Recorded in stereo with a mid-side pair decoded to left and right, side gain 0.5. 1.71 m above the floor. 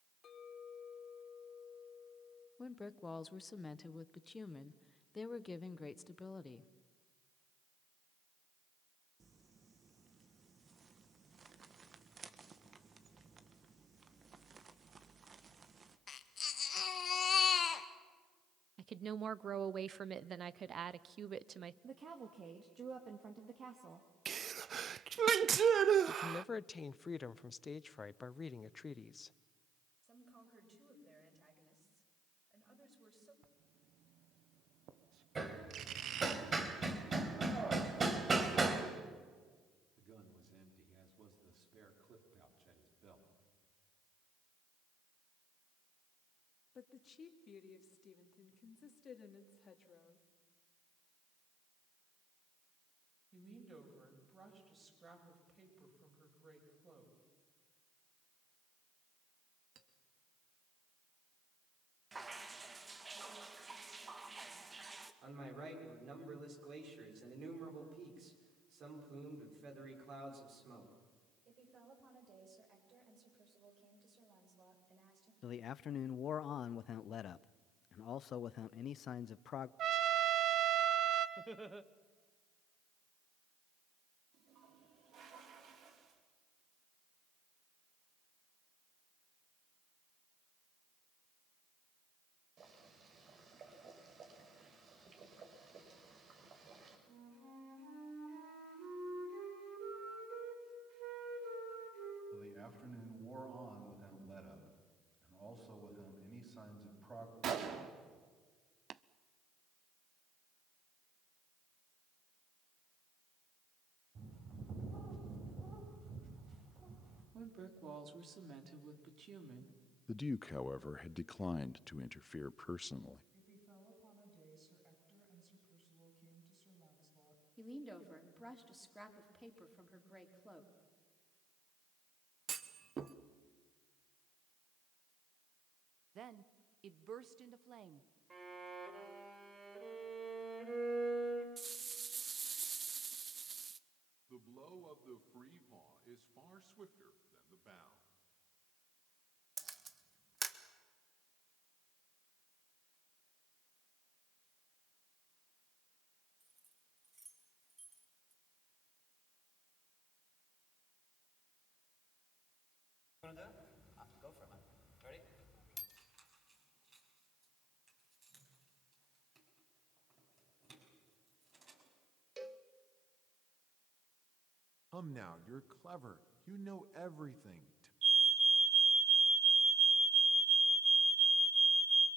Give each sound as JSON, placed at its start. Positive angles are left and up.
{"t": 0.2, "sound": "a clink", "azimuth_deg": 55, "distance_m": 3.5}
{"t": 2.6, "sound": "a woman speaking", "azimuth_deg": 25, "distance_m": 1.2}
{"t": 9.2, "sound": "crumpling", "azimuth_deg": -35, "distance_m": 1.8}
{"t": 16.1, "sound": "a baby crying", "azimuth_deg": 50, "distance_m": 1.6}
{"t": 18.8, "sound": "a woman speaking", "azimuth_deg": -45, "distance_m": 0.9}
{"t": 21.8, "sound": "a woman speaking", "azimuth_deg": -40, "distance_m": 2.0}
{"t": 24.2, "sound": "a sneeze", "azimuth_deg": -45, "distance_m": 0.6}
{"t": 26.1, "sound": "a man speaking", "azimuth_deg": 35, "distance_m": 0.7}
{"t": 30.0, "sound": "a woman speaking", "azimuth_deg": -25, "distance_m": 7.5}
{"t": 33.4, "sound": "writing", "azimuth_deg": -65, "distance_m": 1.2}
{"t": 35.4, "sound": "hammering", "azimuth_deg": -35, "distance_m": 4.0}
{"t": 40.0, "sound": "a man speaking", "azimuth_deg": -55, "distance_m": 5.0}
{"t": 46.8, "sound": "a woman speaking", "azimuth_deg": 50, "distance_m": 2.5}
{"t": 53.3, "sound": "a woman speaking", "azimuth_deg": -30, "distance_m": 8.5}
{"t": 59.8, "sound": "a clink", "azimuth_deg": -60, "distance_m": 2.0}
{"t": 62.1, "sound": "dripping", "azimuth_deg": -25, "distance_m": 2.5}
{"t": 65.2, "sound": "a man speaking", "azimuth_deg": -60, "distance_m": 6.5}
{"t": 71.5, "sound": "a woman speaking", "azimuth_deg": -50, "distance_m": 8.0}
{"t": 75.4, "sound": "a man speaking", "azimuth_deg": 55, "distance_m": 0.6}
{"t": 79.8, "sound": "a trumpet", "azimuth_deg": -60, "distance_m": 1.7}
{"t": 81.4, "sound": "laughter", "azimuth_deg": -15, "distance_m": 1.4}
{"t": 84.3, "sound": "a toilet flushing", "azimuth_deg": -60, "distance_m": 3.5}
{"t": 92.6, "sound": "boiling", "azimuth_deg": -55, "distance_m": 6.5}
{"t": 97.1, "sound": "a flute", "azimuth_deg": -70, "distance_m": 6.5}
{"t": 102.3, "sound": "a man speaking", "azimuth_deg": -30, "distance_m": 8.0}
{"t": 107.4, "sound": "a gunshot", "azimuth_deg": -65, "distance_m": 2.5}
{"t": 108.9, "sound": "tapping", "azimuth_deg": -40, "distance_m": 0.5}
{"t": 114.2, "sound": "a bird", "azimuth_deg": -50, "distance_m": 9.0}
{"t": 117.3, "sound": "a woman speaking", "azimuth_deg": -50, "distance_m": 4.0}
{"t": 120.1, "sound": "a man speaking", "azimuth_deg": 20, "distance_m": 0.5}
{"t": 123.3, "sound": "a woman speaking", "azimuth_deg": -25, "distance_m": 9.5}
{"t": 127.6, "sound": "a woman speaking", "azimuth_deg": 0, "distance_m": 4.5}
{"t": 132.5, "sound": "a clunk", "azimuth_deg": -45, "distance_m": 1.4}
{"t": 136.2, "sound": "a woman speaking", "azimuth_deg": -55, "distance_m": 1.2}
{"t": 138.3, "sound": "a violin", "azimuth_deg": -30, "distance_m": 5.0}
{"t": 141.6, "sound": "a rattle", "azimuth_deg": -35, "distance_m": 1.0}
{"t": 144.3, "sound": "a man speaking", "azimuth_deg": -45, "distance_m": 2.5}
{"t": 149.6, "sound": "a camera shutter", "azimuth_deg": -35, "distance_m": 1.6}
{"t": 156.4, "sound": "keys jangling", "azimuth_deg": -25, "distance_m": 5.0}
{"t": 163.2, "sound": "a bicycle bell", "azimuth_deg": 25, "distance_m": 4.0}
{"t": 166.0, "sound": "a squeak", "azimuth_deg": -35, "distance_m": 6.5}
{"t": 172.4, "sound": "a cowbell", "azimuth_deg": -20, "distance_m": 1.5}
{"t": 174.9, "sound": "a man speaking", "azimuth_deg": -30, "distance_m": 1.2}
{"t": 178.0, "sound": "a fire alarm", "azimuth_deg": -65, "distance_m": 5.5}